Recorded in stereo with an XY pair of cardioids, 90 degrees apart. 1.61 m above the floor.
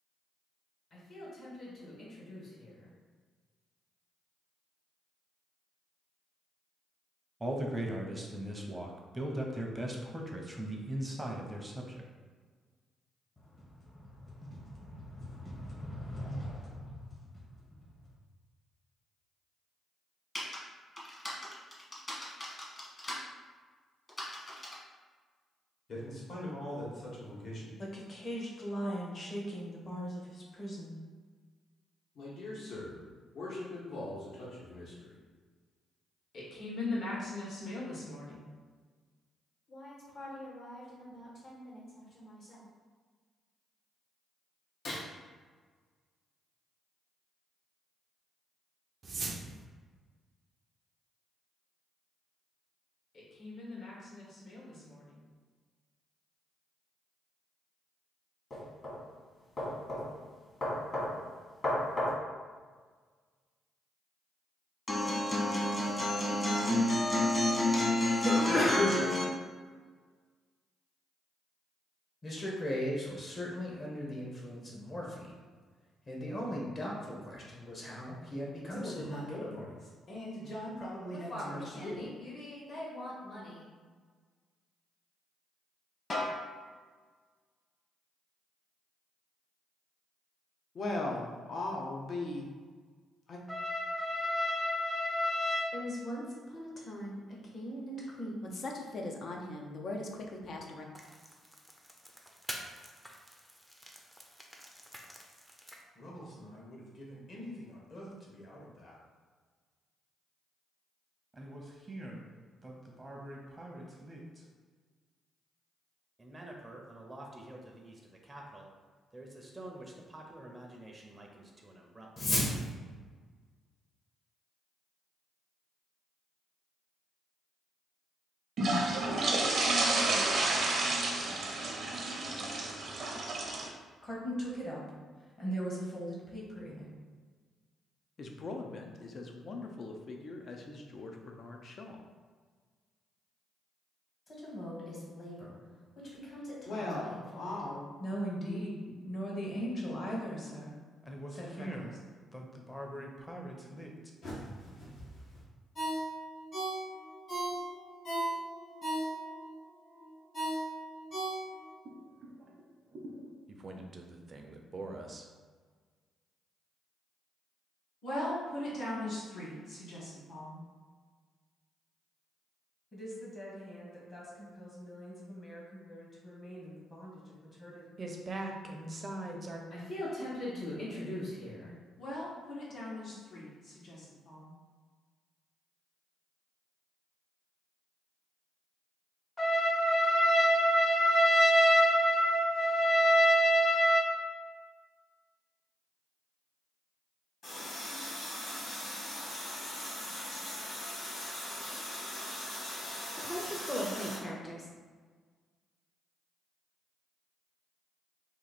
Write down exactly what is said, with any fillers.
I feel tempted to introduce here. All the great artists in this walk build up their best portraits from the inside of their subject. Yet in spite of all that such a vocation, like a caged lion shaking the bars of his prison. My dear sir, worship involves a touch of mystery. It came in the Maximus mail this morning. Wyatt's party arrived in about ten minutes after my set. It came in the Maximus mail this morning. Mister Graves was certainly under the influence of morphine, and the only doubtful question was how he had become so. Did not go to parties, and John probably the had too much can't eat beauty; they want money. Well, I'll be. I. There was once upon a time a king and queen. When such a fit is on him, the word is quickly passed around. Ruggles and I would have given anything on earth to be out of that. And it was here that the Barbary pirates lived. In Manipur, on a lofty hill to the east of the capital, there is a stone which the popular imagination likens to an umbrella. Carton took it up, and there was a folded paper in it. His Broadbent is as wonderful a figure as his George Bernard Shaw. Such a mode is labor, which becomes at times well, painful. Wow. No, indeed, nor the angel either, sir. And it was here Freckles that the Barbary pirates lived. He pointed to the thing that bore us. Well, put it down as three, suggested Paul. It is the dead hand that thus compels millions of American women to remain in the bondage of maternity. His back and sides are... I feel tempted to introduce here. Well, put it down as three, suggested Paul. Full of funny characters.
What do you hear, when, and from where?
0.9 s a man speaking: 60° left, 1.7 m
7.4 s a man speaking: 15° right, 0.7 m
13.4 s a rattle: 35° left, 1.1 m
20.4 s typing on a keyboard: 25° left, 1.1 m
25.9 s a man speaking: 55° left, 1.5 m
27.8 s a woman speaking: 40° left, 1.0 m
32.1 s a man speaking: 70° left, 1.5 m
36.3 s a woman speaking: 60° left, 1.4 m
39.7 s a woman speaking: 60° left, 1.6 m
44.9 s a gunshot: 65° left, 1.0 m
49.0 s a whoosh: 45° right, 0.5 m
53.1 s a woman speaking: 60° left, 1.5 m
58.5 s knocking: 40° left, 1.5 m
64.9 s a guitar: 20° left, 1.0 m
68.2 s a sneeze: 50° left, 1.1 m
72.2 s a man speaking: 40° left, 1.0 m
78.7 s a man speaking: 50° left, 1.2 m
81.1 s a woman speaking: 50° left, 1.4 m
86.1 s a snare drum: 35° left, 1.2 m
90.8 s a woman speaking: 55° left, 0.7 m
93.5 s a trumpet: 10° left, 0.6 m
95.7 s a woman speaking: 45° left, 1.2 m
98.4 s a woman speaking: 55° left, 0.6 m
101.0 s frying: straight ahead, 0.6 m
106.0 s a man speaking: 50° left, 1.2 m
111.3 s a man speaking: 20° right, 0.7 m
116.2 s a man speaking: 20° right, 0.6 m
122.2 s a whoosh: 45° left, 1.2 m
128.6 s a toilet flushing: 55° right, 0.7 m
134.0 s a woman speaking: 40° left, 1.3 m
138.2 s a man speaking: 50° left, 0.5 m
144.3 s a woman speaking: 45° left, 1.6 m
146.7 s a woman speaking: 70° left, 1.1 m
148.0 s a woman speaking: 45° left, 1.2 m
151.0 s a man speaking: 10° left, 0.7 m
154.2 s a bird: 70° left, 1.2 m
155.8 s a ringtone: 45° left, 1.9 m
161.8 s boiling: 50° right, 0.8 m
163.5 s a man speaking: 40° right, 0.6 m
168.0 s a woman speaking: 65° left, 1.7 m
172.9 s a woman speaking: 35° left, 1.2 m
178.0 s a woman speaking: 40° right, 0.7 m
179.7 s a man speaking: 65° left, 1.0 m
182.0 s a woman speaking: 65° left, 1.4 m
189.4 s a trumpet: 20° left, 0.7 m
197.4 s a running tap: 70° left, 1.8 m
203.2 s a woman speaking: 15° left, 0.7 m